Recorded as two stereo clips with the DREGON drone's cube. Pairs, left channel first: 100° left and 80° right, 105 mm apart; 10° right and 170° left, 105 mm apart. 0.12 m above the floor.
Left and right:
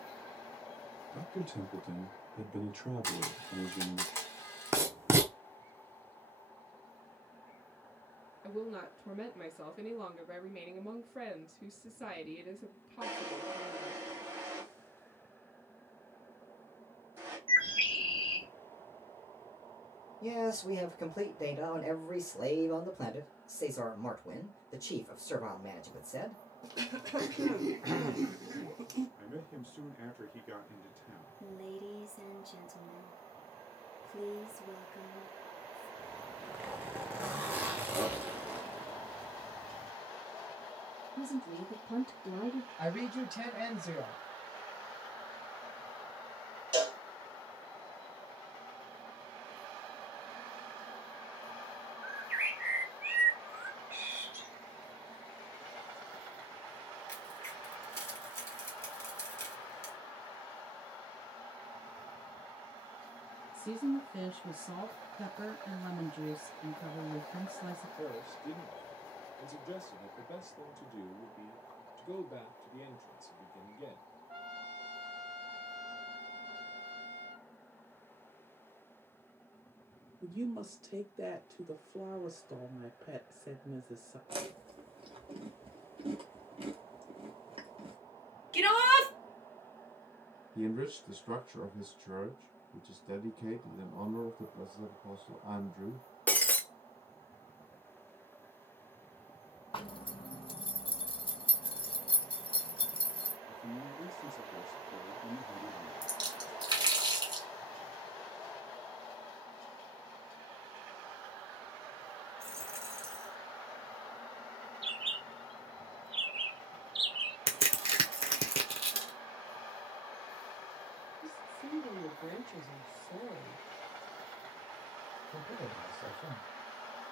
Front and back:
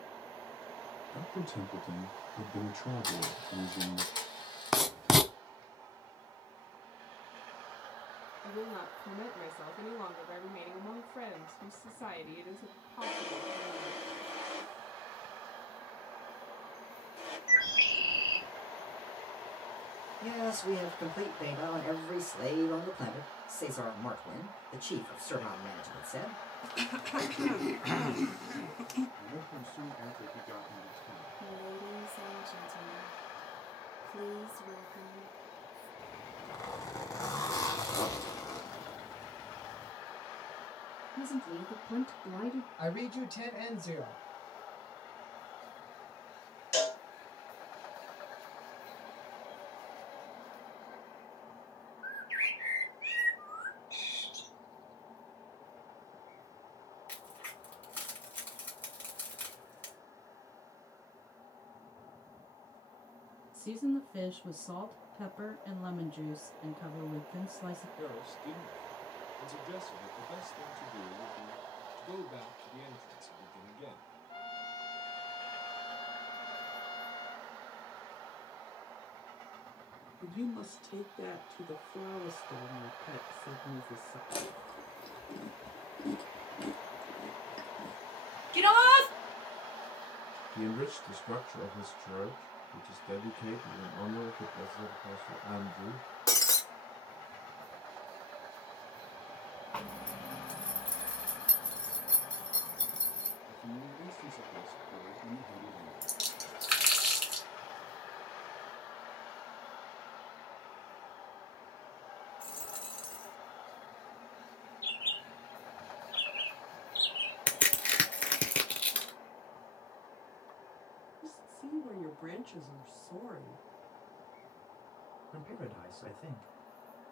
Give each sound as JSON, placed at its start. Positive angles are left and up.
{"t": 1.1, "sound": "a man speaking", "azimuth_deg": -10, "distance_m": 1.7}
{"t": 3.0, "sound": "a camera shutter", "azimuth_deg": 35, "distance_m": 1.0}
{"t": 4.7, "sound": "writing", "azimuth_deg": -105, "distance_m": 0.6}
{"t": 8.4, "sound": "a woman speaking", "azimuth_deg": 15, "distance_m": 1.1}
{"t": 13.0, "sound": "a drawer", "azimuth_deg": -15, "distance_m": 1.8}
{"t": 17.5, "sound": "a bird", "azimuth_deg": 125, "distance_m": 0.8}
{"t": 20.2, "sound": "a man speaking", "azimuth_deg": 60, "distance_m": 1.5}
{"t": 26.6, "sound": "throat clearing", "azimuth_deg": -100, "distance_m": 0.6}
{"t": 29.2, "sound": "a man speaking", "azimuth_deg": -45, "distance_m": 1.3}
{"t": 31.4, "sound": "a woman speaking", "azimuth_deg": 175, "distance_m": 1.3}
{"t": 36.0, "sound": "a zipper", "azimuth_deg": -20, "distance_m": 0.8}
{"t": 41.2, "sound": "a woman speaking", "azimuth_deg": 55, "distance_m": 1.6}
{"t": 42.8, "sound": "a woman speaking", "azimuth_deg": 0, "distance_m": 1.8}
{"t": 46.7, "sound": "a cowbell", "azimuth_deg": -65, "distance_m": 2.0}
{"t": 52.0, "sound": "a bird", "azimuth_deg": -30, "distance_m": 0.9}
{"t": 57.1, "sound": "a crack", "azimuth_deg": 55, "distance_m": 2.0}
{"t": 63.5, "sound": "a woman speaking", "azimuth_deg": -135, "distance_m": 1.5}
{"t": 68.0, "sound": "a man speaking", "azimuth_deg": 80, "distance_m": 1.2}
{"t": 74.3, "sound": "a trumpet", "azimuth_deg": -55, "distance_m": 1.1}
{"t": 80.2, "sound": "a woman speaking", "azimuth_deg": -35, "distance_m": 2.0}
{"t": 84.3, "sound": "chewing", "azimuth_deg": -50, "distance_m": 0.9}
{"t": 88.5, "sound": "a shout", "azimuth_deg": 130, "distance_m": 1.9}
{"t": 90.5, "sound": "a man speaking", "azimuth_deg": -45, "distance_m": 1.9}
{"t": 96.3, "sound": "breaking glass", "azimuth_deg": 30, "distance_m": 0.5}
{"t": 99.7, "sound": "a zipper", "azimuth_deg": 65, "distance_m": 0.5}
{"t": 103.5, "sound": "a man speaking", "azimuth_deg": -35, "distance_m": 1.4}
{"t": 106.0, "sound": "a splash", "azimuth_deg": -100, "distance_m": 1.2}
{"t": 112.4, "sound": "a dropped coin", "azimuth_deg": -20, "distance_m": 0.6}
{"t": 114.8, "sound": "a bird", "azimuth_deg": -80, "distance_m": 0.6}
{"t": 117.5, "sound": "a crack", "azimuth_deg": -90, "distance_m": 0.7}
{"t": 121.2, "sound": "a woman speaking", "azimuth_deg": 80, "distance_m": 1.5}
{"t": 125.3, "sound": "a man speaking", "azimuth_deg": 70, "distance_m": 1.7}